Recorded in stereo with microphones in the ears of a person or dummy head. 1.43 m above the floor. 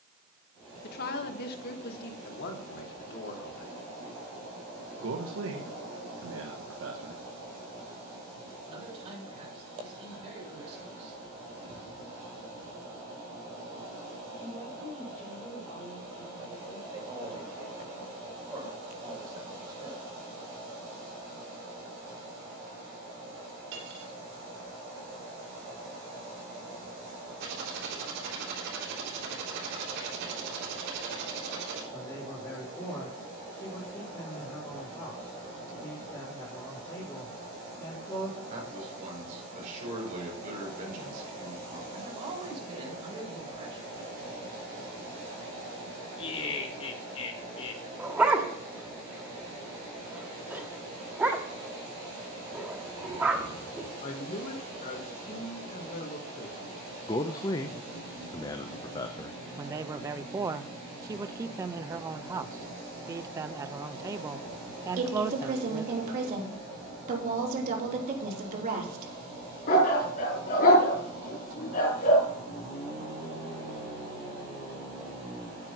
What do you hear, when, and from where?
0.8 s a woman speaking: 60° left (ahead or behind), 1.8 m
2.2 s a man speaking: 65° left (ahead or behind), 2.5 m
5.0 s a man speaking: 85° right, 1.4 m
8.7 s a man speaking: 35° right (ahead or behind), 7 m
14.4 s a woman speaking: 10° left (ahead or behind), 4.5 m
16.9 s a man speaking: 25° right (ahead or behind), 6 m
23.7 s cutlery clinking: 70° right (ahead or behind), 2.5 m
27.4 s typing on a keyboard: 70° right (ahead or behind), 4 m
31.9 s a man speaking: 20° left (ahead or behind), 3.5 m
38.5 s a man speaking: 45° right (ahead or behind), 5 m
41.9 s a man speaking: 35° right (ahead or behind), 6.5 m
46.2 s laughter: 35° left (ahead or behind), 2.0 m
48.0 s a dog barking: 15° right (ahead or behind), 1.2 m
54.0 s a man speaking: 45° left (ahead or behind), 1.8 m
57.1 s a man speaking: 20° left (ahead or behind), 0.7 m
59.6 s a man speaking: 20° right (ahead or behind), 0.6 m
65.0 s a woman speaking: 50° right (ahead or behind), 3 m
69.7 s a dog barking: 50° left (ahead or behind), 4 m